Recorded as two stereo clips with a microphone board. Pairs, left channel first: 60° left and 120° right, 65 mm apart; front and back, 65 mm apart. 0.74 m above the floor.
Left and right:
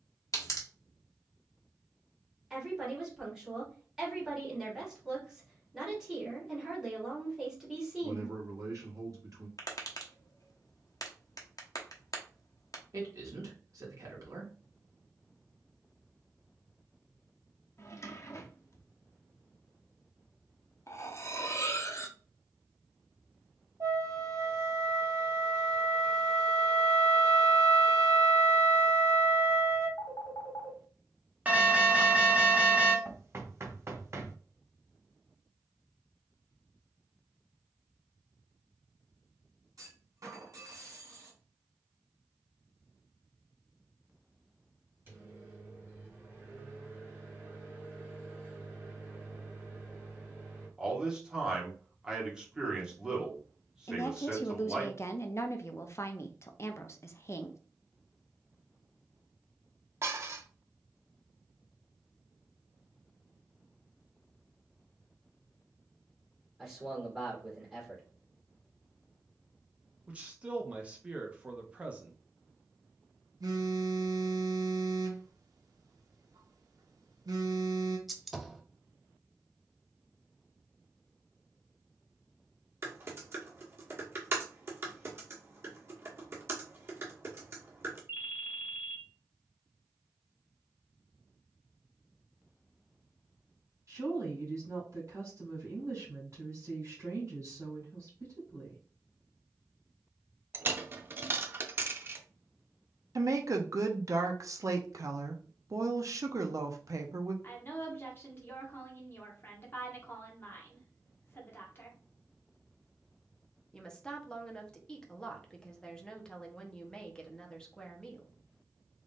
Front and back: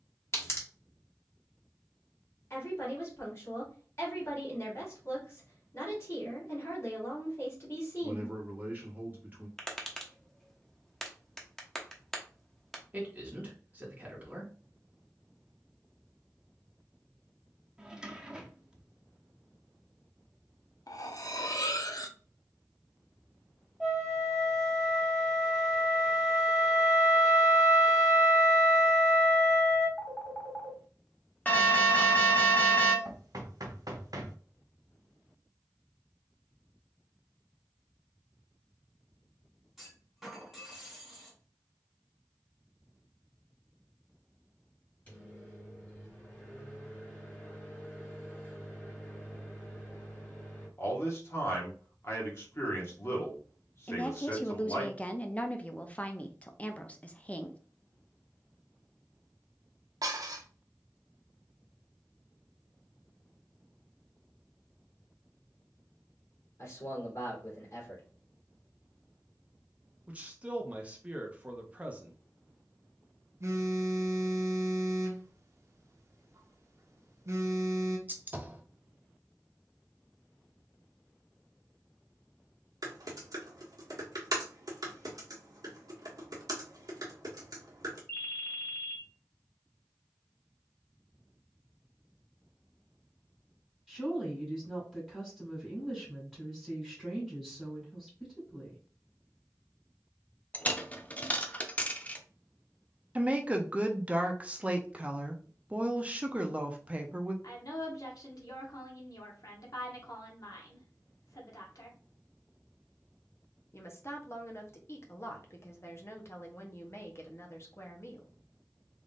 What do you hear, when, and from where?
0.3 s a pop: 40° left, 1.3 m
2.5 s a woman speaking: 40° right, 2.5 m
8.0 s a man speaking: 125° right, 2 m
9.6 s tapping: 85° left, 0.8 m
12.9 s a man speaking: 120° right, 1.8 m
17.8 s a drawer: 100° left, 0.8 m
20.9 s cutlery clinking: 20° left, 0.6 m
23.8 s a flute: 90° right, 2.5 m
30.0 s a phone ringing: 80° left, 1.3 m
31.4 s an alarm: 60° right, 1.3 m
33.0 s knocking: 165° right, 1.0 m
39.8 s a clunk: 95° right, 2.5 m
45.1 s a microwave: 65° right, 2 m
50.8 s a man speaking: 40° right, 1.5 m
53.9 s a woman speaking: 55° left, 0.6 m
60.0 s dishes clattering: 165° right, 0.8 m
66.6 s a man speaking: 35° right, 2.5 m
70.1 s a man speaking: 155° right, 0.7 m
73.4 s a phone buzzing: 135° right, 0.8 m
78.1 s a gunshot: 155° left, 0.6 m
82.8 s typing on a keyboard: 165° right, 1.5 m
88.1 s a ringtone: 65° right, 2.5 m
93.9 s a woman speaking: 85° right, 2.5 m
100.5 s a dropped coin: 65° right, 0.5 m
103.2 s a woman speaking: 115° right, 0.6 m
107.4 s a woman speaking: 10° left, 1.4 m
113.7 s a woman speaking: 10° right, 0.9 m